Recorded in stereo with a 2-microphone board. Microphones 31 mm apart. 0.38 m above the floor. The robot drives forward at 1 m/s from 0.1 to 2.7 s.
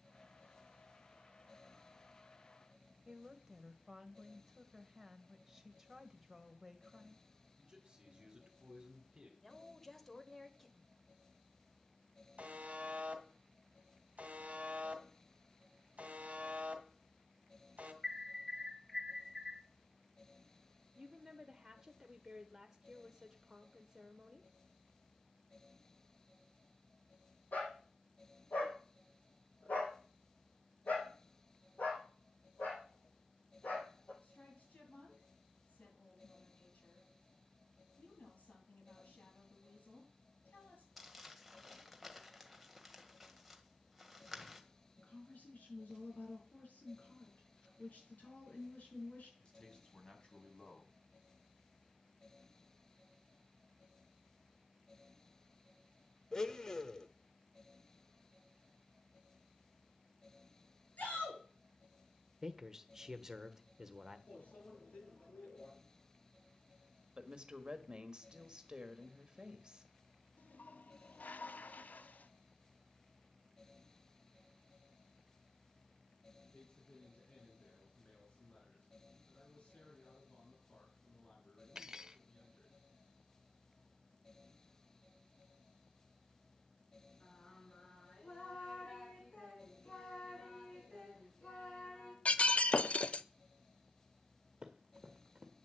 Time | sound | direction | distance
3.0 | a woman speaking | 10° right (ahead or behind) | 1.7 m
7.6 | a man speaking | 30° right (ahead or behind) | 2 m
9.4 | a woman speaking | 5° left (ahead or behind) | 1.2 m
12.4 | a buzzer | 50° right (ahead or behind) | 1.8 m
18.0 | an alarm | 10° left (ahead or behind) | 3.5 m
20.9 | a woman speaking | 10° right (ahead or behind) | 1.1 m
27.5 | a dog barking | 75° left (ahead or behind) | 6.5 m
34.2 | a woman speaking | 65° left (ahead or behind) | 8 m
41.0 | crumpling | centre (ahead or behind) | 1.5 m
45.0 | a woman speaking | 65° left (ahead or behind) | 6 m
49.4 | a man speaking | 30° left (ahead or behind) | 3 m
56.3 | a blender | 20° left (ahead or behind) | 0.8 m
61.0 | a shout | 65° left (ahead or behind) | 6 m
62.4 | a man speaking | 15° right (ahead or behind) | 1.1 m
64.3 | a microwave | 75° left (ahead or behind) | 4.5 m
67.2 | a woman speaking | 25° right (ahead or behind) | 1.5 m
70.4 | a toilet flushing | 70° left (ahead or behind) | 0.5 m
76.5 | a man speaking | 50° left (ahead or behind) | 4 m
81.8 | cutlery clinking | 15° right (ahead or behind) | 0.8 m
87.2 | singing | 40° left (ahead or behind) | 4 m
92.2 | breaking glass | 45° left (ahead or behind) | 0.5 m
94.6 | running footsteps | 30° right (ahead or behind) | 1.9 m